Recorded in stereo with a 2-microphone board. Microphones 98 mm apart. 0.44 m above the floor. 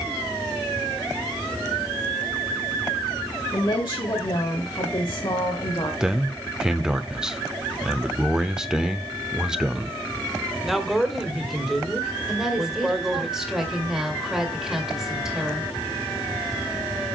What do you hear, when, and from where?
3.5 s a woman speaking: 50° left (ahead or behind), 1.4 m
6.0 s a man speaking: 5° right (ahead or behind), 0.8 m
10.6 s a man speaking: centre (ahead or behind), 1.5 m
12.3 s a woman speaking: 5° right (ahead or behind), 1.8 m